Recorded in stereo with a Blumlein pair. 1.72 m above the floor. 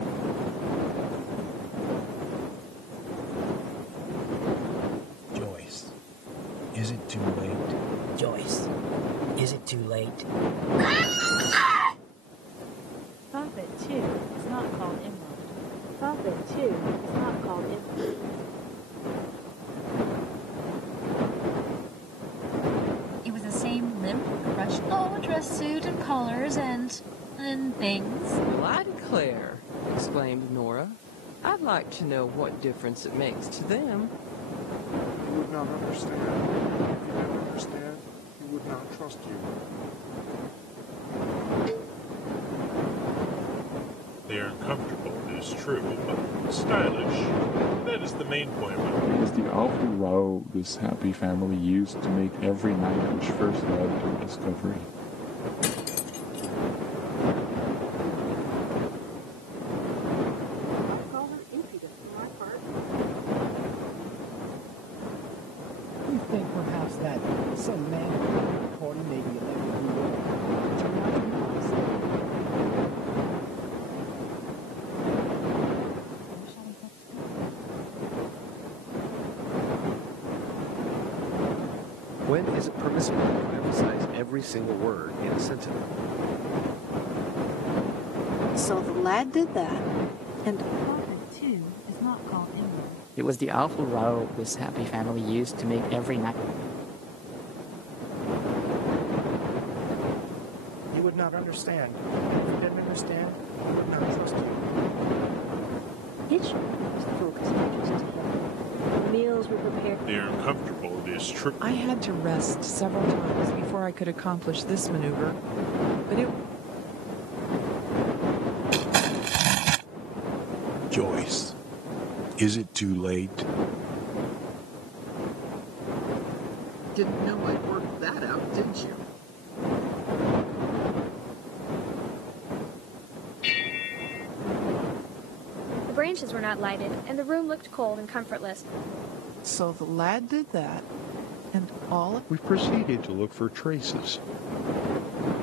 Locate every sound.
5.3 s a man speaking: 5° left
8.2 s a man speaking: 55° right
10.8 s a scream: 15° right
13.3 s a woman speaking: 20° right
16.0 s a woman speaking: 30° right
17.9 s a whoosh: 5° left
23.2 s a woman speaking: 20° right
24.9 s a woman speaking: 10° right
28.5 s a woman speaking: 60° left
35.2 s a man speaking: 35° left
41.7 s a cowbell: 10° right
44.3 s a man speaking: 5° right
49.1 s a man speaking: 10° left
55.6 s cutlery clinking: 45° left
60.9 s a woman speaking: 65° right
66.1 s a man speaking: 30° right
76.3 s a woman speaking: 50° left
82.3 s a man speaking: 45° right
88.6 s a woman speaking: 20° left
90.9 s a woman speaking: 65° left
93.2 s a man speaking: straight ahead
100.9 s a man speaking: 65° right
106.3 s a woman speaking: 50° right
110.1 s a man speaking: 30° right
111.6 s a woman speaking: 30° right
118.7 s crumpling: 40° right
120.9 s a man speaking: 15° right
127.0 s a woman speaking: 50° right
133.4 s a bell: 35° left
135.9 s a woman speaking: 30° right
139.5 s a woman speaking: 50° right
142.3 s a man speaking: 40° left